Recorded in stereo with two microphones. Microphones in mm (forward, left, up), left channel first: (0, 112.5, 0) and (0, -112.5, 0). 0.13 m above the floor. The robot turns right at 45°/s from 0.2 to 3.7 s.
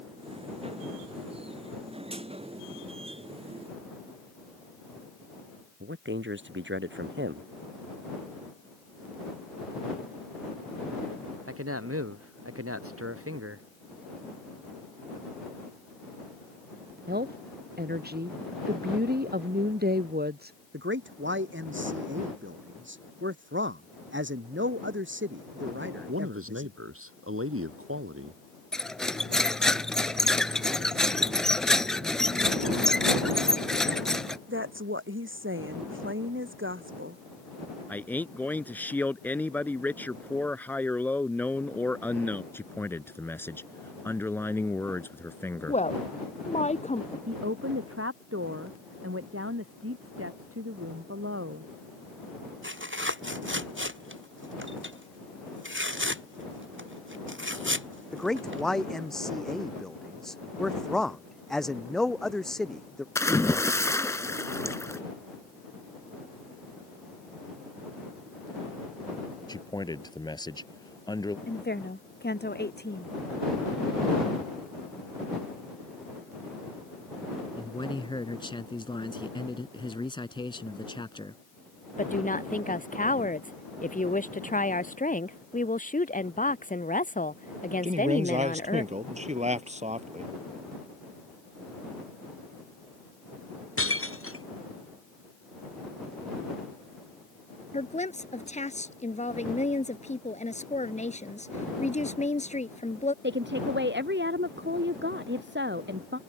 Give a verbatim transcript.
What danger is to be dreaded from him? I could not move. I could not stir a finger. Health, energy, the beauty of noonday woods. The great Y M C A buildings were thronged, as in no other city the writer One of his visited. neighbors, a lady of quality, That's what he's saying, plain as gospel. I ain't going to shield anybody rich or poor, high or low, known or unknown. She pointed to the message, underlining words with her finger. Well, my company. He opened the trap door and went down the steep steps to the room below. The great Y M C A buildings were thronged, as in no other city. The She pointed to the message under Inferno, Canto eighteen. And when he heard her chant these lines, he ended his recitation of the chapter. But do not think us cowards. If you wish to try our strength, we will shoot and box and wrestle against Jenny any Wren's man eyes on twinkled, earth. And she laughed softly. Her glimpse of tasks involving millions of people and a score of nations reduced Main Street from bloat. They can take away every atom of coal you've got, if so, and fun.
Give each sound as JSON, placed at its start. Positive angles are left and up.
{"t": 5.8, "sound": "a man speaking", "side_deg": -55}
{"t": 11.5, "sound": "a man speaking", "side_deg": -85}
{"t": 17.1, "sound": "a woman speaking", "side_deg": -45}
{"t": 20.7, "sound": "a man speaking", "side_deg": -60}
{"t": 26.1, "sound": "a man speaking", "side_deg": -75}
{"t": 28.7, "sound": "cutlery clinking", "side_deg": 0}
{"t": 34.5, "sound": "a woman speaking", "side_deg": -60}
{"t": 37.9, "sound": "a man speaking", "side_deg": 10}
{"t": 42.5, "sound": "a man speaking", "side_deg": 10}
{"t": 45.7, "sound": "a woman speaking", "side_deg": 30}
{"t": 47.3, "sound": "a woman speaking", "side_deg": -75}
{"t": 52.6, "sound": "tearing paper", "side_deg": -60}
{"t": 58.1, "sound": "a man speaking", "side_deg": 0}
{"t": 63.1, "sound": "a splash", "side_deg": 15}
{"t": 69.5, "sound": "a man speaking", "side_deg": 20}
{"t": 71.5, "sound": "a woman speaking", "side_deg": 50}
{"t": 77.6, "sound": "a man speaking", "side_deg": 20}
{"t": 82.0, "sound": "a woman speaking", "side_deg": 35}
{"t": 87.8, "sound": "a man speaking", "side_deg": -30}
{"t": 93.8, "sound": "breaking glass", "side_deg": 75}
{"t": 97.7, "sound": "a woman speaking", "side_deg": 30}
{"t": 103.2, "sound": "a woman speaking", "side_deg": -55}